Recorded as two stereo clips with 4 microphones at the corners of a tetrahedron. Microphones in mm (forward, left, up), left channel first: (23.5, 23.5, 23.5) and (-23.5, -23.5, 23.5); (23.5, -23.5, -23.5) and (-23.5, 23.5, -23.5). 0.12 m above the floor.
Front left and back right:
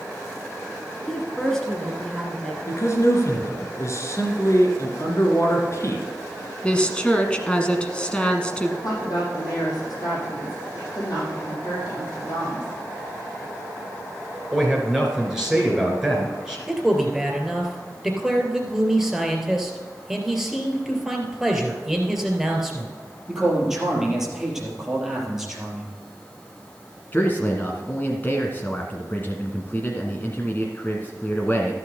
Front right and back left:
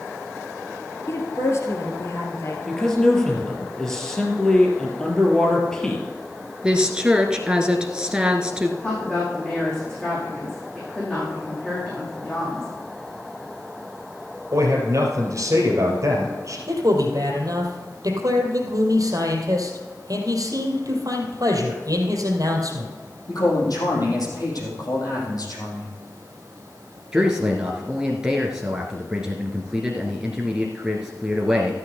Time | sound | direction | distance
1.1 | a woman speaking | 35° right | 1.7 m
2.7 | a man speaking | 30° left | 2.5 m
6.6 | a woman speaking | 90° left | 1.2 m
8.8 | a woman speaking | 20° left | 5.5 m
14.5 | a man speaking | 145° left | 2.5 m
16.7 | a man speaking | 140° left | 2.5 m
23.3 | a man speaking | 50° right | 4 m
27.1 | a man speaking | 65° left | 1.5 m